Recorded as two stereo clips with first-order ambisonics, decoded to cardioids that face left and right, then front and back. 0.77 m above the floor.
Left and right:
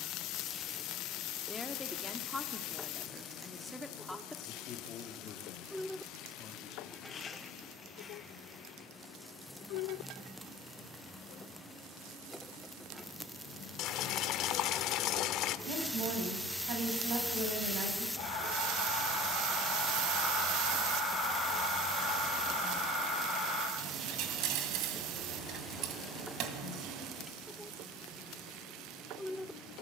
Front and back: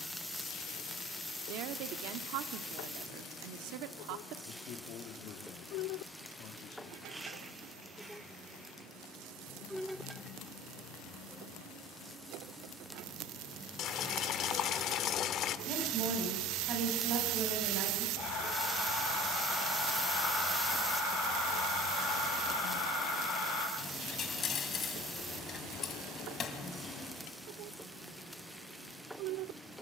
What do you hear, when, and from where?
1.5 s a woman speaking: straight behind, 1.4 m
4.5 s a man speaking: 35° left, 1.7 m
7.0 s laughter: 115° left, 0.7 m
13.8 s boiling: 50° left, 1.0 m
15.7 s a woman speaking: 125° right, 6.5 m
18.1 s breathing: 5° right, 6 m
23.8 s a dropped coin: 60° right, 1.7 m